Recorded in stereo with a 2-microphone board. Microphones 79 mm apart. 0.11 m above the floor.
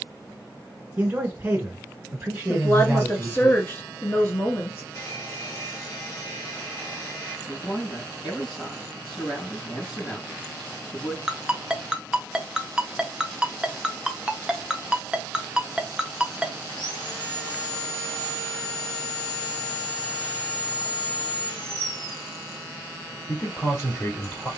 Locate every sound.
1.0 s a man speaking: 20° right (ahead or behind), 1.2 m
2.5 s a woman speaking: 25° left (ahead or behind), 1.4 m
5.0 s a hair dryer: 40° left (ahead or behind), 2.5 m
7.5 s a man speaking: 55° left (ahead or behind), 3 m
11.3 s a ringtone: 10° right (ahead or behind), 0.7 m
16.7 s sawing: 60° left (ahead or behind), 2 m
23.3 s a man speaking: 30° left (ahead or behind), 1.5 m